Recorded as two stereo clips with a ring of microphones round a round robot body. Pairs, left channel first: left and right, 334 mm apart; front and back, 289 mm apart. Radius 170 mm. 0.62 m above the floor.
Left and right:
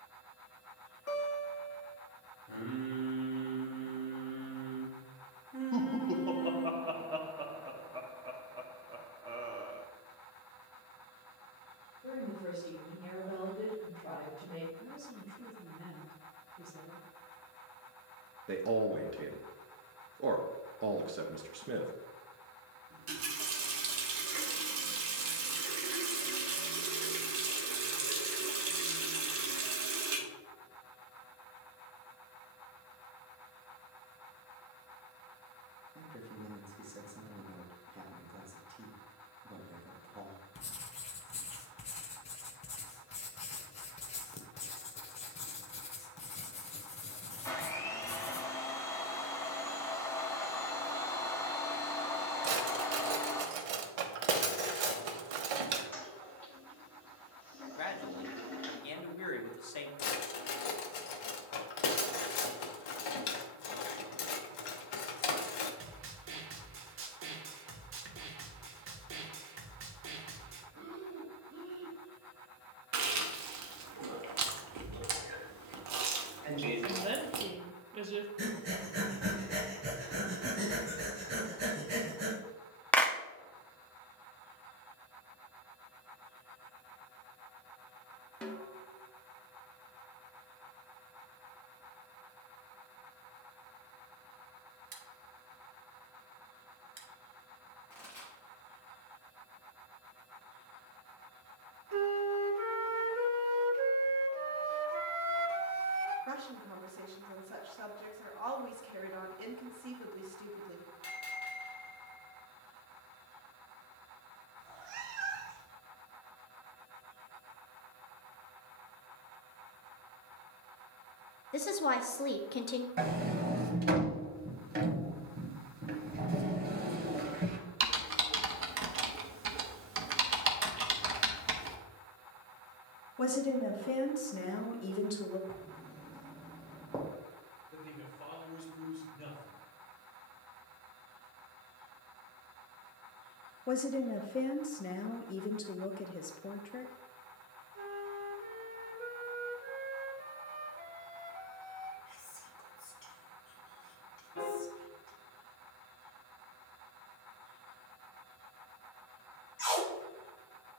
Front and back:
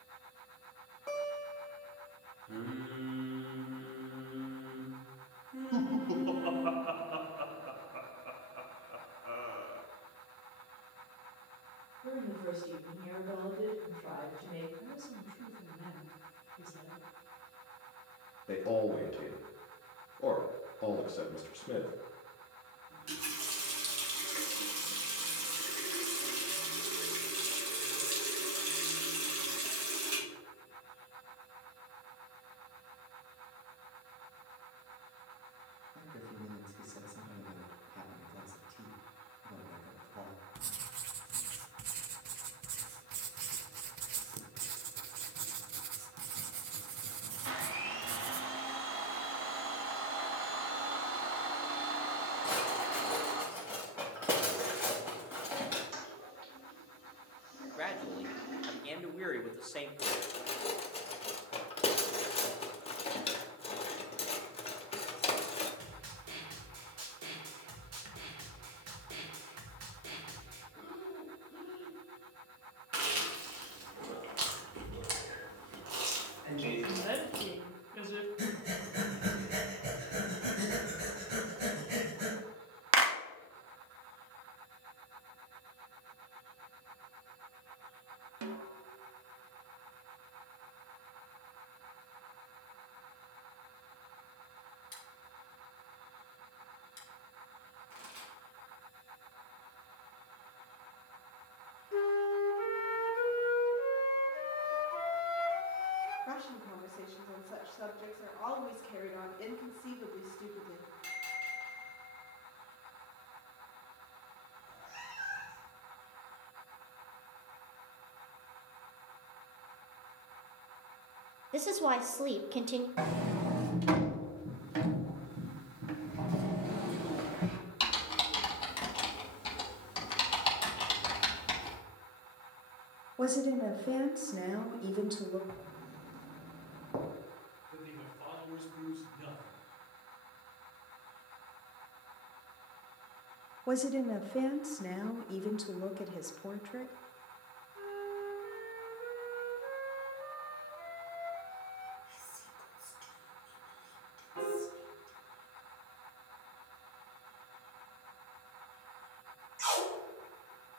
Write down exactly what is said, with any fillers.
During the first evening, Arabella did contrive to make nice and truthy men, he said. They all went in. Or all except Mister Smith. After a few minutes, he said something about having a glass of tea. Going back up the hall. Gradually, I began to weary with the same thing. And Jason said, as if... Russian conversations on such subjects are always carried on inconceivably stupidly. This is why sleep continues. Was it an offense now even to look? The thing of followers proves nothing. Was it an offense now even to look at his portrait?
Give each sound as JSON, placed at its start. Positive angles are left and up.
{"t": 1.1, "sound": "a guitar", "azimuth_deg": 90, "distance_m": 1.6}
{"t": 2.5, "sound": "singing", "azimuth_deg": 150, "distance_m": 2.0}
{"t": 5.7, "sound": "laughter", "azimuth_deg": -165, "distance_m": 0.9}
{"t": 12.0, "sound": "a woman speaking", "azimuth_deg": 160, "distance_m": 2.5}
{"t": 14.8, "sound": "a woman speaking", "azimuth_deg": -140, "distance_m": 2.0}
{"t": 18.5, "sound": "a man speaking", "azimuth_deg": -55, "distance_m": 0.7}
{"t": 22.9, "sound": "a running tap", "azimuth_deg": -140, "distance_m": 1.2}
{"t": 36.0, "sound": "a man speaking", "azimuth_deg": -145, "distance_m": 1.3}
{"t": 40.5, "sound": "writing", "azimuth_deg": 160, "distance_m": 0.6}
{"t": 47.4, "sound": "a blender", "azimuth_deg": 170, "distance_m": 0.9}
{"t": 52.4, "sound": "a drawer", "azimuth_deg": -95, "distance_m": 0.8}
{"t": 55.9, "sound": "a toilet flushing", "azimuth_deg": 175, "distance_m": 2.0}
{"t": 57.8, "sound": "a man speaking", "azimuth_deg": 85, "distance_m": 0.8}
{"t": 60.0, "sound": "a drawer", "azimuth_deg": 70, "distance_m": 0.9}
{"t": 65.8, "sound": "a snare drum", "azimuth_deg": -140, "distance_m": 1.0}
{"t": 70.7, "sound": "breathing", "azimuth_deg": -75, "distance_m": 1.4}
{"t": 72.9, "sound": "chewing", "azimuth_deg": -135, "distance_m": 0.9}
{"t": 76.8, "sound": "a woman speaking", "azimuth_deg": -115, "distance_m": 0.9}
{"t": 78.4, "sound": "breathing", "azimuth_deg": -155, "distance_m": 2.5}
{"t": 82.9, "sound": "a clap", "azimuth_deg": 175, "distance_m": 0.7}
{"t": 88.4, "sound": "a snare drum", "azimuth_deg": 175, "distance_m": 0.8}
{"t": 94.9, "sound": "scissors", "azimuth_deg": -70, "distance_m": 1.3}
{"t": 97.9, "sound": "a pop", "azimuth_deg": 175, "distance_m": 2.5}
{"t": 101.9, "sound": "a flute", "azimuth_deg": -60, "distance_m": 1.0}
{"t": 106.3, "sound": "a woman speaking", "azimuth_deg": -75, "distance_m": 1.2}
{"t": 111.0, "sound": "a bell", "azimuth_deg": 165, "distance_m": 3.0}
{"t": 114.6, "sound": "a cat meowing", "azimuth_deg": -105, "distance_m": 0.7}
{"t": 121.5, "sound": "a woman speaking", "azimuth_deg": 130, "distance_m": 0.6}
{"t": 123.0, "sound": "a sliding door", "azimuth_deg": -150, "distance_m": 0.7}
{"t": 127.8, "sound": "typing on a keyboard", "azimuth_deg": -65, "distance_m": 0.8}
{"t": 133.2, "sound": "a woman speaking", "azimuth_deg": 110, "distance_m": 1.3}
{"t": 135.5, "sound": "writing", "azimuth_deg": 165, "distance_m": 1.4}
{"t": 137.7, "sound": "a man speaking", "azimuth_deg": 155, "distance_m": 2.5}
{"t": 143.7, "sound": "a woman speaking", "azimuth_deg": 90, "distance_m": 0.5}
{"t": 147.8, "sound": "a flute", "azimuth_deg": -145, "distance_m": 0.9}
{"t": 152.1, "sound": "whispering", "azimuth_deg": 140, "distance_m": 2.0}
{"t": 154.3, "sound": "a piano", "azimuth_deg": 150, "distance_m": 3.0}
{"t": 159.6, "sound": "tape being pulled", "azimuth_deg": 150, "distance_m": 3.0}